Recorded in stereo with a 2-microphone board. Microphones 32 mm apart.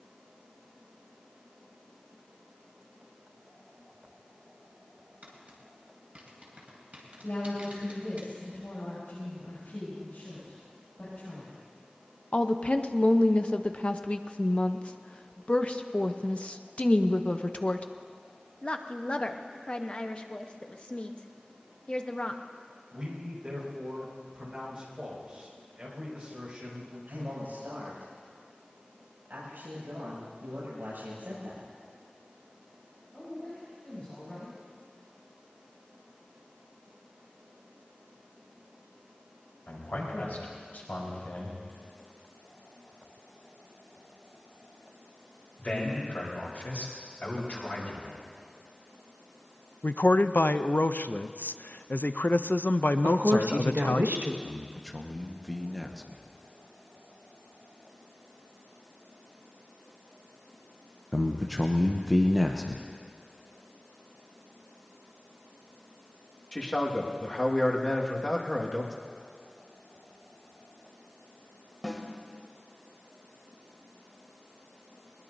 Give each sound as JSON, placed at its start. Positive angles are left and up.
{"t": 5.2, "sound": "tapping", "side_deg": -45, "distance_m": 3.0}
{"t": 7.2, "sound": "a woman speaking", "side_deg": 70, "distance_m": 7.0}
{"t": 12.3, "sound": "a woman speaking", "side_deg": 35, "distance_m": 0.8}
{"t": 18.6, "sound": "a woman speaking", "side_deg": 35, "distance_m": 1.0}
{"t": 22.9, "sound": "a man speaking", "side_deg": -35, "distance_m": 5.5}
{"t": 27.1, "sound": "a man speaking", "side_deg": -80, "distance_m": 7.0}
{"t": 33.1, "sound": "a man speaking", "side_deg": 30, "distance_m": 7.5}
{"t": 39.7, "sound": "a man speaking", "side_deg": 75, "distance_m": 4.5}
{"t": 45.6, "sound": "a man speaking", "side_deg": 55, "distance_m": 4.0}
{"t": 49.8, "sound": "a man speaking", "side_deg": 65, "distance_m": 0.5}
{"t": 53.0, "sound": "a woman speaking", "side_deg": -85, "distance_m": 1.5}
{"t": 54.4, "sound": "a man speaking", "side_deg": 5, "distance_m": 1.3}
{"t": 61.1, "sound": "a man speaking", "side_deg": -5, "distance_m": 0.7}
{"t": 66.5, "sound": "a man speaking", "side_deg": 30, "distance_m": 1.8}
{"t": 71.8, "sound": "a snare drum", "side_deg": -5, "distance_m": 2.0}